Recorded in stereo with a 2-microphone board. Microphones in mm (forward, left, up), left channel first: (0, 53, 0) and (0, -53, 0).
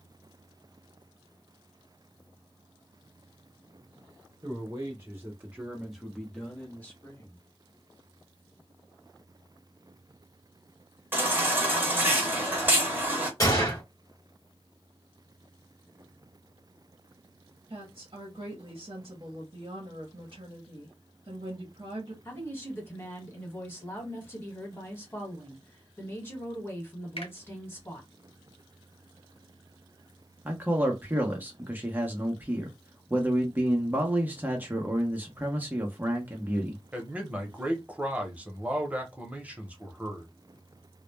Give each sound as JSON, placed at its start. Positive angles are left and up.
{"t": 4.4, "sound": "a man speaking", "side_deg": -35, "distance_m": 1.0}
{"t": 11.1, "sound": "a baby crying", "side_deg": -20, "distance_m": 0.9}
{"t": 13.4, "sound": "a gunshot", "side_deg": 35, "distance_m": 1.4}
{"t": 17.7, "sound": "a woman speaking", "side_deg": -45, "distance_m": 0.9}
{"t": 22.2, "sound": "a woman speaking", "side_deg": 20, "distance_m": 1.4}
{"t": 27.2, "sound": "a finger snap", "side_deg": 70, "distance_m": 1.0}
{"t": 30.4, "sound": "a man speaking", "side_deg": -20, "distance_m": 0.7}
{"t": 36.9, "sound": "a man speaking", "side_deg": -15, "distance_m": 0.7}